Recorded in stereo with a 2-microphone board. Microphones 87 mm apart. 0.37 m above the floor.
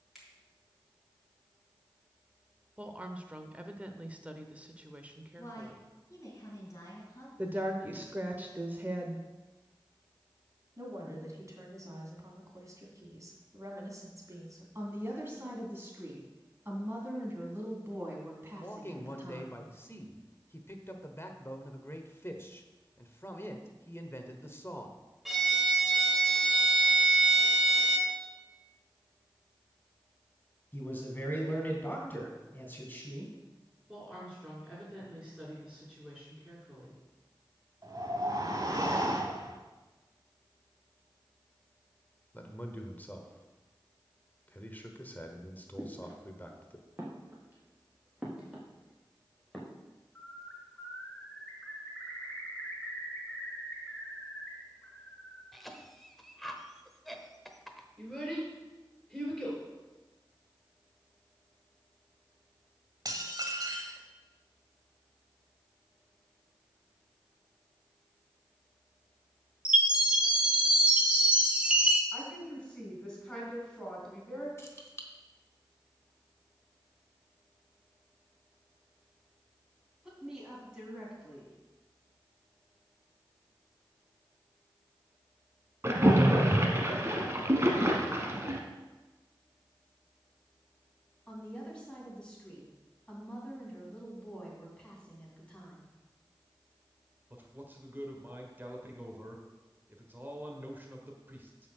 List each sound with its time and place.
0.1 s a finger snap: 5° right (ahead or behind), 3.5 m
2.8 s a woman speaking: 15° right (ahead or behind), 0.8 m
5.4 s a woman speaking: 45° left (ahead or behind), 3.5 m
7.4 s a woman speaking: 20° right (ahead or behind), 0.8 m
10.8 s a woman speaking: 40° right (ahead or behind), 2.5 m
14.8 s a woman speaking: 25° right (ahead or behind), 3 m
18.6 s a man speaking: 30° left (ahead or behind), 1.0 m
25.2 s a violin: centre (ahead or behind), 2.0 m
30.7 s a man speaking: 20° left (ahead or behind), 2.5 m
33.9 s a woman speaking: 10° right (ahead or behind), 5.5 m
37.8 s a whoosh: 45° right (ahead or behind), 1.1 m
42.3 s a man speaking: 20° left (ahead or behind), 1.1 m
45.8 s footsteps: 35° right (ahead or behind), 4 m; by 49.7 s 5° left (ahead or behind), 4.5 m
50.1 s a bird: 10° left (ahead or behind), 2 m
55.5 s a cough: centre (ahead or behind), 1.0 m
58.0 s a child speaking: centre (ahead or behind), 4.5 m
63.0 s dishes clattering: 45° right (ahead or behind), 1.2 m
69.7 s a chime: 10° right (ahead or behind), 1.7 m
72.1 s a woman speaking: 5° left (ahead or behind), 4 m
74.6 s keys jangling: 30° left (ahead or behind), 1.2 m
80.0 s a woman speaking: 5° right (ahead or behind), 3.5 m
85.8 s a splash: 30° right (ahead or behind), 1.2 m
91.3 s a woman speaking: 15° left (ahead or behind), 3.5 m
97.3 s a man speaking: 25° right (ahead or behind), 1.6 m